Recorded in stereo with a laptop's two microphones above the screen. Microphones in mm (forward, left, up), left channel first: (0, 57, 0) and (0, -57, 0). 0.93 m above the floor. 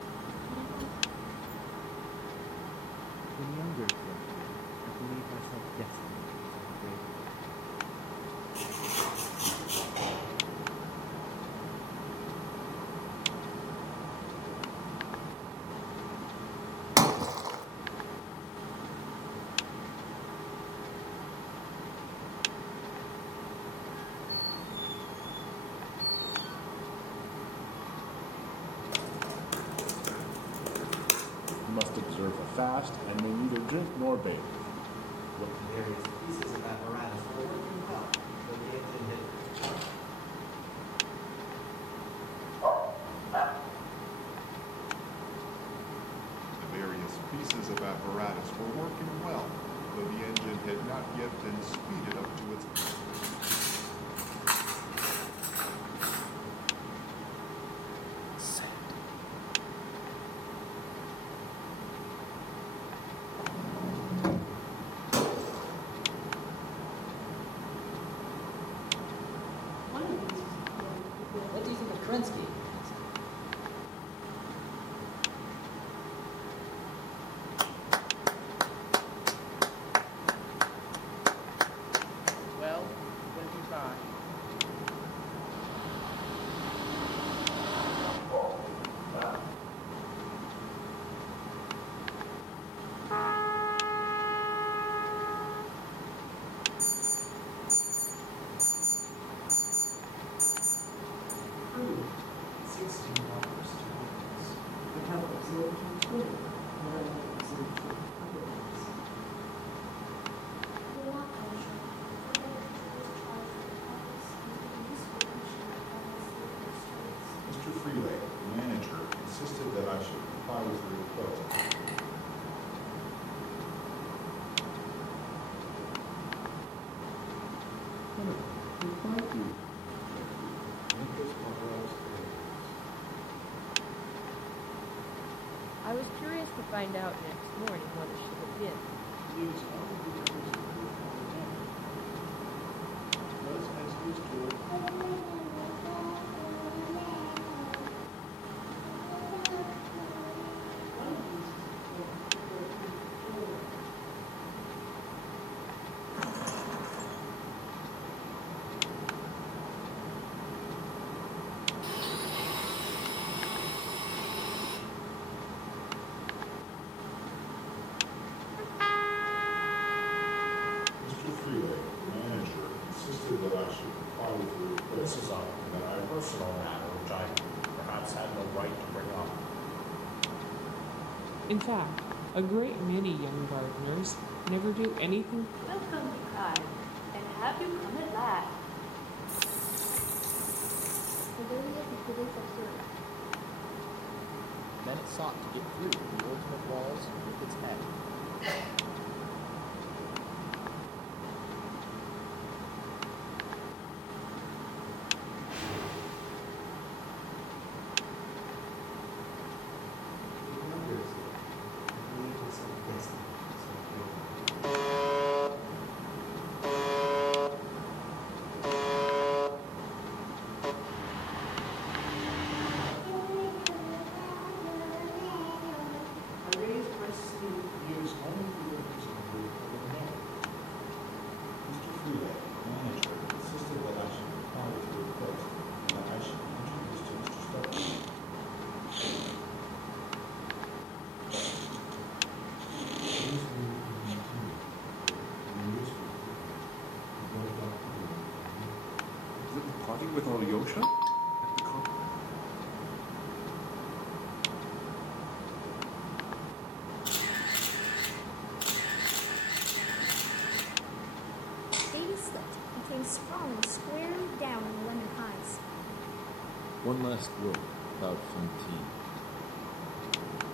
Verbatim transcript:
In younger children, I believe myself destined to have great. Must observe a fast and may neither drink nor bathe. Look, the various pieces of apparatus are working well for the intended. The various pieces of apparatus were working well, though the engine had not yet been speeded up to its What do you think of Kerensky? Well, what did you find? sixteen dollars to weapons. The top absorption twenty, nine absorption otherwise. The law culture, for their tools charged with office and the useful function of the streets. Mister Freeley, the manager, insisted that I should comply with the request. Thank you. I was curious to find out next morning what it should have been. These are the details of the family. Was as used to it. That I should comply with the request. This is a, a personal matter which I perhaps had no right to bring up. In fact, a great many young gardeners never do anything. Welcome, Kai, and have you come at last? Then it sought to get through the ultimate walls with its head. With Alyosha? Baby slit and came sprawling squarely down in the lemon highs. One last word about Fantine.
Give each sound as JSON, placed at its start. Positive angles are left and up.
{"t": 0.2, "sound": "a child speaking", "side_deg": -75, "distance_m": 0.7}
{"t": 3.4, "sound": "a man speaking", "side_deg": 15, "distance_m": 0.6}
{"t": 8.6, "sound": "tearing paper", "side_deg": 70, "distance_m": 3.5}
{"t": 10.0, "sound": "a gunshot", "side_deg": -75, "distance_m": 3.0}
{"t": 17.0, "sound": "breaking glass", "side_deg": -30, "distance_m": 0.9}
{"t": 23.9, "sound": "a squeak", "side_deg": -20, "distance_m": 1.5}
{"t": 29.5, "sound": "typing on a keyboard", "side_deg": 75, "distance_m": 1.6}
{"t": 31.7, "sound": "a man speaking", "side_deg": -50, "distance_m": 1.2}
{"t": 35.6, "sound": "a man speaking", "side_deg": 25, "distance_m": 5.0}
{"t": 39.4, "sound": "a microwave", "side_deg": -50, "distance_m": 4.0}
{"t": 42.6, "sound": "a dog barking", "side_deg": 10, "distance_m": 9.0}
{"t": 46.6, "sound": "a man speaking", "side_deg": -5, "distance_m": 1.4}
{"t": 52.8, "sound": "cutlery clinking", "side_deg": -15, "distance_m": 6.0}
{"t": 58.4, "sound": "whispering", "side_deg": 40, "distance_m": 1.1}
{"t": 63.4, "sound": "a sliding door", "side_deg": 35, "distance_m": 1.0}
{"t": 65.1, "sound": "breaking glass", "side_deg": -25, "distance_m": 4.0}
{"t": 69.9, "sound": "a woman speaking", "side_deg": 10, "distance_m": 8.5}
{"t": 71.5, "sound": "a man speaking", "side_deg": -35, "distance_m": 3.5}
{"t": 77.6, "sound": "a clap", "side_deg": -35, "distance_m": 0.5}
{"t": 82.6, "sound": "a woman speaking", "side_deg": 0, "distance_m": 1.7}
{"t": 85.5, "sound": "a bird", "side_deg": -45, "distance_m": 1.9}
{"t": 88.3, "sound": "a dog barking", "side_deg": 55, "distance_m": 5.0}
{"t": 93.1, "sound": "a trumpet", "side_deg": 25, "distance_m": 1.0}
{"t": 96.8, "sound": "an alarm", "side_deg": 75, "distance_m": 4.0}
{"t": 101.4, "sound": "a woman speaking", "side_deg": -20, "distance_m": 7.5}
{"t": 104.9, "sound": "a woman speaking", "side_deg": -15, "distance_m": 7.5}
{"t": 110.8, "sound": "a woman speaking", "side_deg": 15, "distance_m": 8.0}
{"t": 117.5, "sound": "a man speaking", "side_deg": 0, "distance_m": 4.0}
{"t": 121.5, "sound": "a clink", "side_deg": 55, "distance_m": 3.5}
{"t": 128.2, "sound": "a man speaking", "side_deg": 35, "distance_m": 1.8}
{"t": 130.9, "sound": "a man speaking", "side_deg": 70, "distance_m": 3.0}
{"t": 135.8, "sound": "a woman speaking", "side_deg": 15, "distance_m": 0.6}
{"t": 139.3, "sound": "a man speaking", "side_deg": 10, "distance_m": 2.0}
{"t": 144.7, "sound": "singing", "side_deg": 50, "distance_m": 3.5}
{"t": 150.9, "sound": "a woman speaking", "side_deg": 65, "distance_m": 3.5}
{"t": 156.1, "sound": "a rattle", "side_deg": -25, "distance_m": 2.5}
{"t": 161.8, "sound": "a blender", "side_deg": -40, "distance_m": 2.0}
{"t": 168.6, "sound": "a trumpet", "side_deg": 5, "distance_m": 1.0}
{"t": 171.0, "sound": "a man speaking", "side_deg": 70, "distance_m": 6.5}
{"t": 175.0, "sound": "a man speaking", "side_deg": 25, "distance_m": 4.5}
{"t": 181.5, "sound": "a woman speaking", "side_deg": -55, "distance_m": 0.9}
{"t": 185.6, "sound": "a woman speaking", "side_deg": 15, "distance_m": 3.5}
{"t": 189.3, "sound": "a running tap", "side_deg": -70, "distance_m": 2.5}
{"t": 191.4, "sound": "a woman speaking", "side_deg": 30, "distance_m": 1.4}
{"t": 194.8, "sound": "a man speaking", "side_deg": -40, "distance_m": 0.5}
{"t": 198.4, "sound": "a sneeze", "side_deg": 0, "distance_m": 2.0}
{"t": 205.3, "sound": "a whoosh", "side_deg": -10, "distance_m": 3.0}
{"t": 210.5, "sound": "a man speaking", "side_deg": 30, "distance_m": 3.5}
{"t": 214.6, "sound": "a buzzer", "side_deg": 5, "distance_m": 0.8}
{"t": 220.8, "sound": "a bird", "side_deg": 5, "distance_m": 6.5}
{"t": 223.0, "sound": "singing", "side_deg": 10, "distance_m": 7.0}
{"t": 226.4, "sound": "a woman speaking", "side_deg": 15, "distance_m": 8.5}
{"t": 227.8, "sound": "a man speaking", "side_deg": -65, "distance_m": 3.0}
{"t": 231.7, "sound": "a man speaking", "side_deg": 85, "distance_m": 4.5}
{"t": 237.7, "sound": "a squeak", "side_deg": -70, "distance_m": 2.5}
{"t": 243.2, "sound": "a man speaking", "side_deg": -60, "distance_m": 4.0}
{"t": 249.5, "sound": "a man speaking", "side_deg": 25, "distance_m": 1.4}
{"t": 250.8, "sound": "a bell", "side_deg": 40, "distance_m": 0.6}
{"t": 257.1, "sound": "a camera shutter", "side_deg": 45, "distance_m": 3.0}
{"t": 261.9, "sound": "a woman speaking", "side_deg": 20, "distance_m": 0.9}
{"t": 266.8, "sound": "a man speaking", "side_deg": 45, "distance_m": 0.7}